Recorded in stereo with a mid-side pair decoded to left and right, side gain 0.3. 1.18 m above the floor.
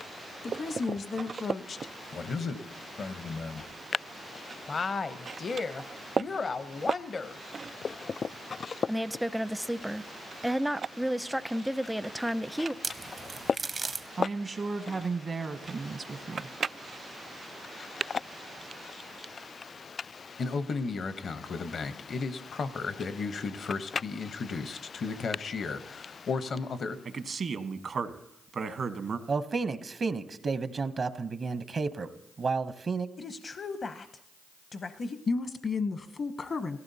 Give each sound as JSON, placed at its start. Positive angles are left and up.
{"t": 0.4, "sound": "a woman speaking", "azimuth_deg": 60, "distance_m": 0.9}
{"t": 2.1, "sound": "a man speaking", "azimuth_deg": 65, "distance_m": 0.9}
{"t": 4.7, "sound": "a woman speaking", "azimuth_deg": 55, "distance_m": 0.7}
{"t": 8.9, "sound": "a woman speaking", "azimuth_deg": -5, "distance_m": 0.5}
{"t": 12.8, "sound": "a crack", "azimuth_deg": -55, "distance_m": 0.7}
{"t": 14.2, "sound": "a woman speaking", "azimuth_deg": -55, "distance_m": 0.8}
{"t": 20.4, "sound": "a man speaking", "azimuth_deg": 65, "distance_m": 0.9}
{"t": 27.1, "sound": "a man speaking", "azimuth_deg": -65, "distance_m": 1.1}
{"t": 29.3, "sound": "a man speaking", "azimuth_deg": -55, "distance_m": 0.8}
{"t": 33.2, "sound": "a woman speaking", "azimuth_deg": 60, "distance_m": 0.8}
{"t": 35.3, "sound": "a woman speaking", "azimuth_deg": 60, "distance_m": 0.9}